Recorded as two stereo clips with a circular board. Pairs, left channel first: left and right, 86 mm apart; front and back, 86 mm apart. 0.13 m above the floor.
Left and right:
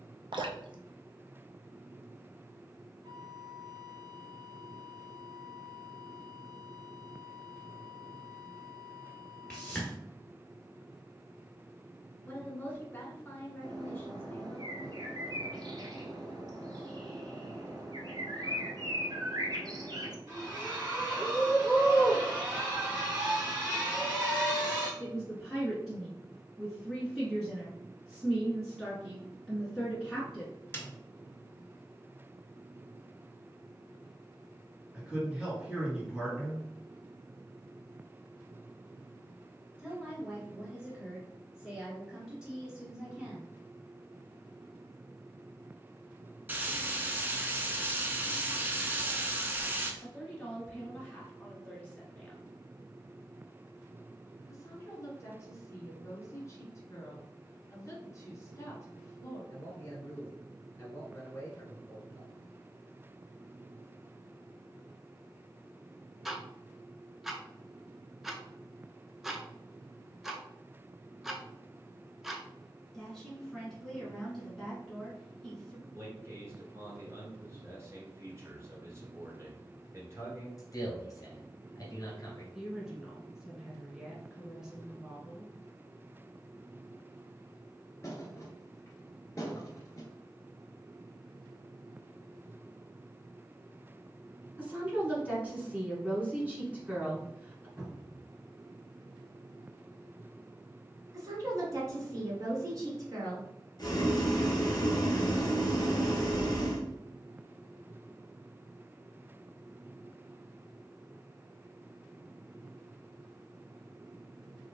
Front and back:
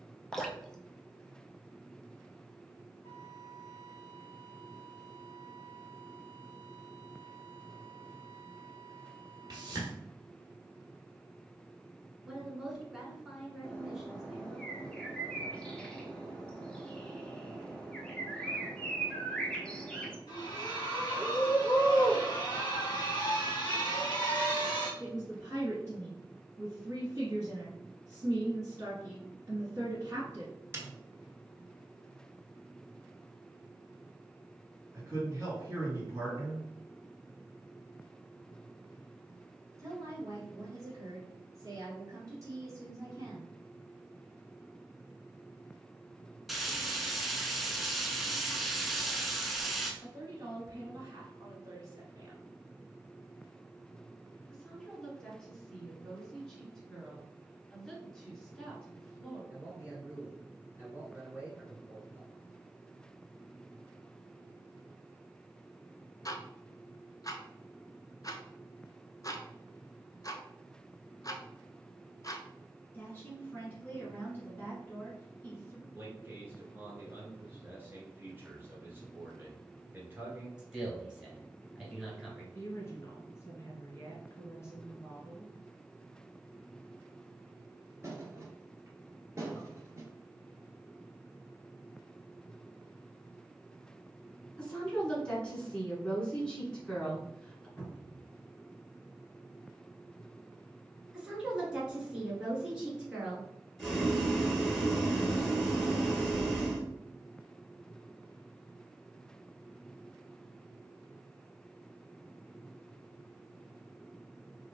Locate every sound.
0.3 s dripping: 85° right, 0.5 m
3.0 s a flute: 60° right, 1.0 m
9.5 s a whoosh: 165° left, 1.5 m
12.2 s a woman speaking: 105° left, 1.1 m
13.6 s a bird: 75° right, 0.9 m
20.3 s a splash: 40° right, 1.9 m
25.0 s a woman speaking: straight behind, 1.3 m
30.7 s a snare drum: 140° left, 0.7 m
34.9 s a man speaking: 160° right, 2.0 m
39.8 s a woman speaking: 165° right, 1.5 m
46.5 s frying: 90° right, 0.6 m
50.0 s a woman speaking: 160° left, 1.4 m
54.5 s a woman speaking: 80° left, 1.4 m
59.5 s a man speaking: 125° left, 1.5 m
66.2 s ticking: 5° right, 0.5 m
72.9 s a woman speaking: 15° left, 1.7 m
76.0 s a man speaking: 125° right, 1.5 m
80.6 s a man speaking: 100° left, 1.5 m
82.5 s a woman speaking: 15° right, 1.2 m
88.0 s a thud: 135° left, 1.0 m
94.6 s a woman speaking: 55° right, 1.3 m
97.8 s a cupboard door: 75° right, 2.0 m
101.1 s a woman speaking: 100° right, 1.6 m
103.8 s boiling: 90° left, 1.3 m